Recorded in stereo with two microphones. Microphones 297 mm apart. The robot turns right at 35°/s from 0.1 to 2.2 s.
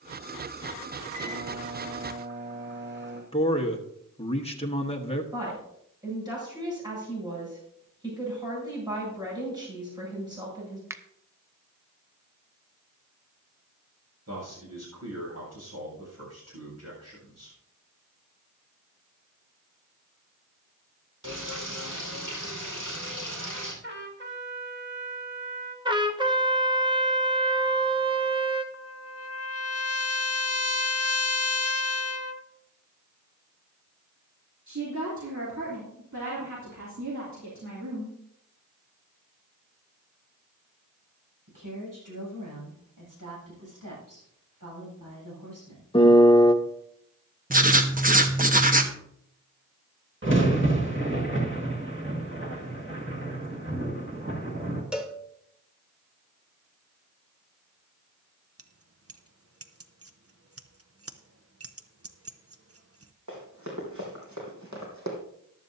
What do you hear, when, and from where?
1.1 s a microwave: 75° right, 2 m; by 3.2 s 35° right, 2 m
3.3 s a man speaking: 20° left (ahead or behind), 1.2 m
5.3 s a woman speaking: 15° right (ahead or behind), 7.5 m
10.9 s a finger snap: 10° right (ahead or behind), 0.6 m
14.3 s a man speaking: 55° right (ahead or behind), 7.5 m
21.2 s frying: 70° right (ahead or behind), 4.5 m
23.8 s a trumpet: 35° right (ahead or behind), 2.0 m
25.9 s a trumpet: 15° right (ahead or behind), 1.0 m
28.7 s a trumpet: 50° left (ahead or behind), 0.5 m
34.7 s a woman speaking: 60° right (ahead or behind), 3 m
41.5 s a woman speaking: 80° right, 8 m
45.9 s a piano: 15° left (ahead or behind), 0.9 m
47.5 s writing: 25° right (ahead or behind), 1.0 m
50.2 s a crack: 40° right (ahead or behind), 1.9 m
54.9 s a cowbell: 5° right (ahead or behind), 1.5 m
58.6 s keys jangling: 45° right (ahead or behind), 0.7 m
63.3 s running footsteps: 65° right (ahead or behind), 4 m; by 65.2 s 60° right (ahead or behind), 3 m